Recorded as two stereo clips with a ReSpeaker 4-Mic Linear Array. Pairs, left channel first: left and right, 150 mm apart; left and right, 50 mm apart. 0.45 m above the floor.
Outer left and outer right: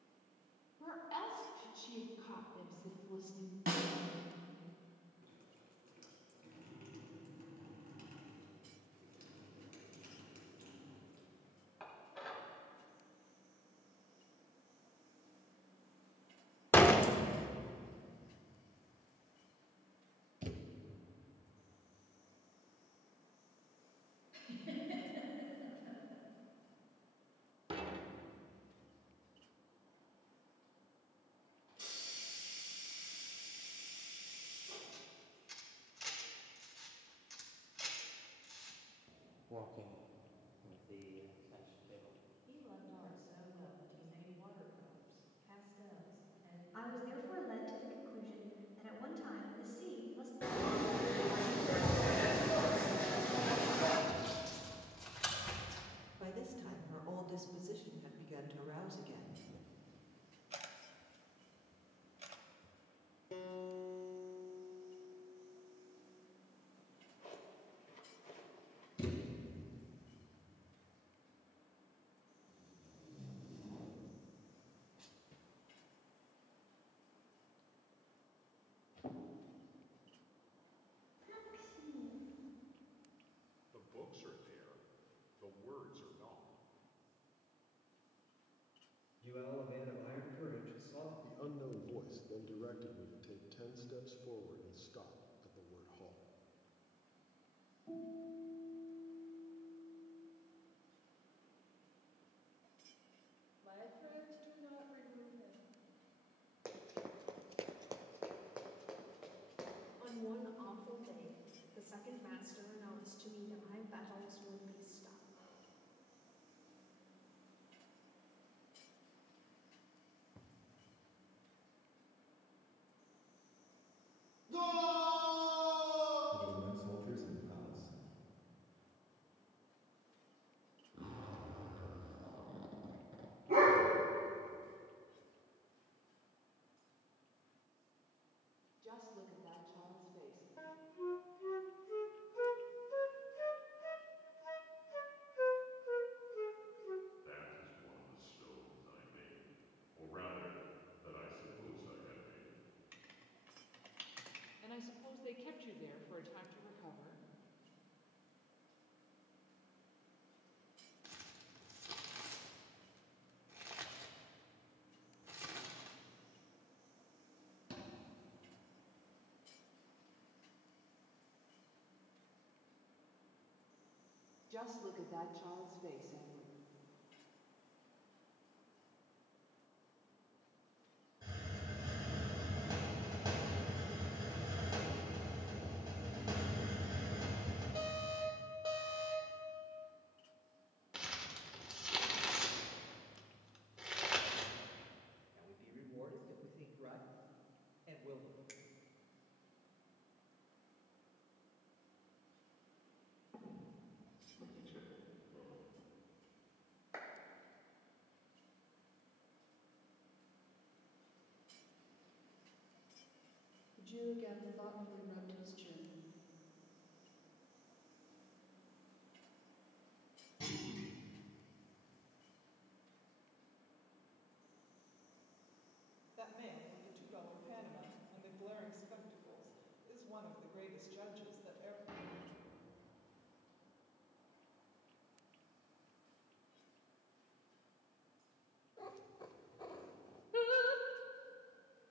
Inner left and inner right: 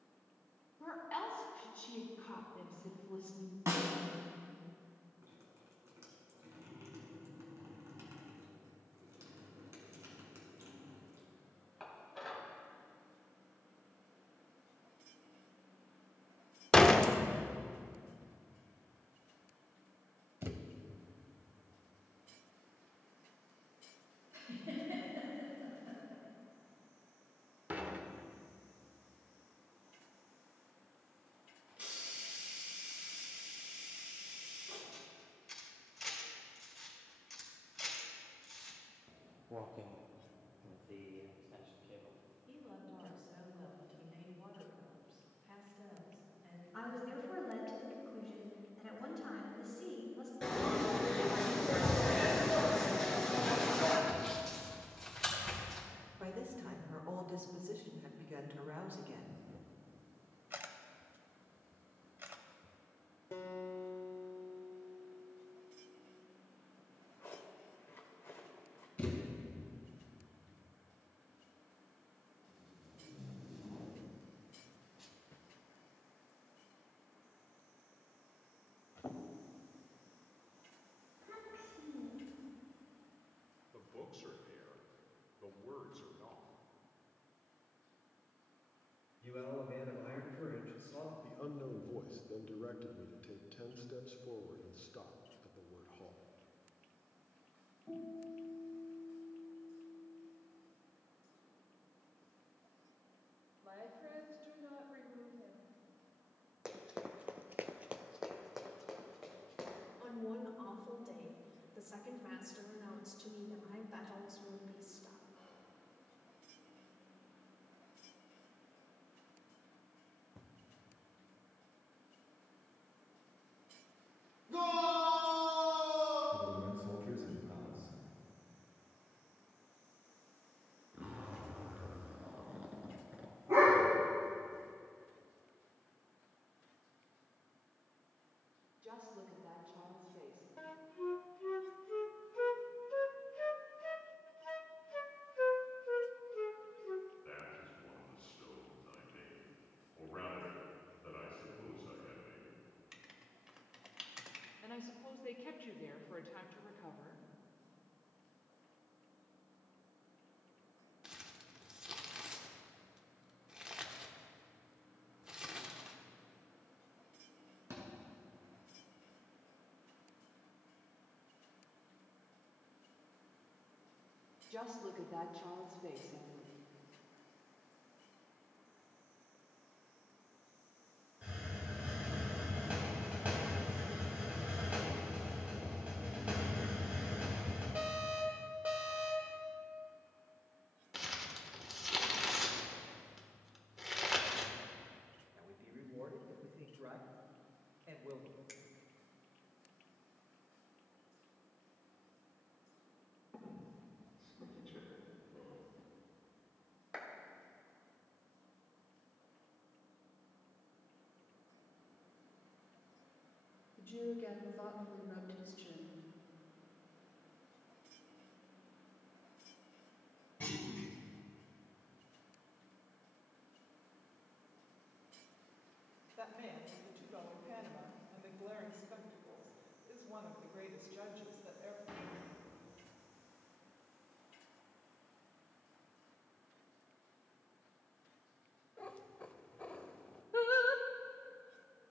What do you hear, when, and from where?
0.8 s a woman speaking: 35° left (ahead or behind), 2.5 m
3.7 s a snare drum: 85° right, 1.5 m
5.2 s dripping: 75° right (ahead or behind), 1.9 m
11.8 s dishes clattering: centre (ahead or behind), 1.7 m
16.7 s a door slam: 15° left (ahead or behind), 0.6 m
20.4 s a thud: 55° right (ahead or behind), 0.7 m
24.3 s a giggle: 85° right, 4 m
27.7 s dishes clattering: 35° right (ahead or behind), 0.7 m
31.7 s a hiss: 30° right (ahead or behind), 3 m
34.9 s a camera shutter: centre (ahead or behind), 3 m
39.1 s footsteps: 45° right (ahead or behind), 0.8 m; by 42.4 s 20° right (ahead or behind), 3 m
42.5 s a woman speaking: 20° right (ahead or behind), 3.5 m
46.7 s a woman speaking: centre (ahead or behind), 3 m
50.4 s frying: 10° left (ahead or behind), 2 m
54.1 s sawing: 5° left (ahead or behind), 3 m
56.2 s a woman speaking: 45° right (ahead or behind), 1.3 m
59.3 s a camera shutter: 45° right (ahead or behind), 0.6 m
63.3 s a guitar: 55° left (ahead or behind), 0.7 m
66.8 s a drawer: 55° left (ahead or behind), 1.0 m
69.0 s a thud: 30° left (ahead or behind), 2 m
72.5 s tape being pulled: 5° right (ahead or behind), 1.0 m
75.3 s a whoosh: 60° left (ahead or behind), 0.8 m
81.2 s a child speaking: 75° right (ahead or behind), 4.5 m
83.7 s a man speaking: 10° right (ahead or behind), 1.3 m
89.2 s a man speaking: 45° left (ahead or behind), 2.5 m
91.2 s a man speaking: 30° left (ahead or behind), 0.8 m
97.9 s a guitar: 5° left (ahead or behind), 4 m
103.6 s a woman speaking: 50° right (ahead or behind), 1.7 m
106.7 s running footsteps: 15° right (ahead or behind), 1.4 m; by 109.8 s centre (ahead or behind), 3 m
110.0 s a woman speaking: 10° right (ahead or behind), 1.6 m
115.3 s whispering: 20° left (ahead or behind), 2 m
120.3 s an explosion: 5° right (ahead or behind), 0.8 m
124.5 s a shout: 60° right (ahead or behind), 2.5 m
126.3 s a man speaking: 45° right (ahead or behind), 4 m
130.9 s a zipper: 35° right (ahead or behind), 1.2 m
133.5 s a dog barking: 75° right (ahead or behind), 4.5 m
138.8 s a woman speaking: 30° right (ahead or behind), 1.4 m
140.6 s a flute: 20° left (ahead or behind), 0.5 m
147.2 s a man speaking: 30° left (ahead or behind), 3.5 m
152.9 s writing: 15° right (ahead or behind), 0.8 m
154.6 s a woman speaking: 35° left (ahead or behind), 0.9 m
161.0 s crumpling: 15° right (ahead or behind), 0.8 m
167.7 s a thud: 75° right (ahead or behind), 2.5 m
174.5 s a woman speaking: 20° right (ahead or behind), 0.8 m
181.2 s a hiss: 30° right (ahead or behind), 3 m
187.8 s an alarm: 35° right (ahead or behind), 1.4 m
190.9 s crumpling: 5° right (ahead or behind), 1.0 m
195.3 s a man speaking: 50° right (ahead or behind), 1.3 m
198.5 s a finger snap: 5° right (ahead or behind), 0.8 m
203.3 s a squeak: 5° left (ahead or behind), 3 m
206.9 s a clap: 20° right (ahead or behind), 1.9 m
213.8 s a woman speaking: 50° left (ahead or behind), 2 m
220.4 s a clunk: 35° left (ahead or behind), 1.5 m
226.2 s a woman speaking: 45° right (ahead or behind), 1.7 m
231.9 s dishes clattering: 25° right (ahead or behind), 2 m
238.8 s a cat meowing: 30° left (ahead or behind), 0.6 m
240.3 s singing: 60° left (ahead or behind), 0.6 m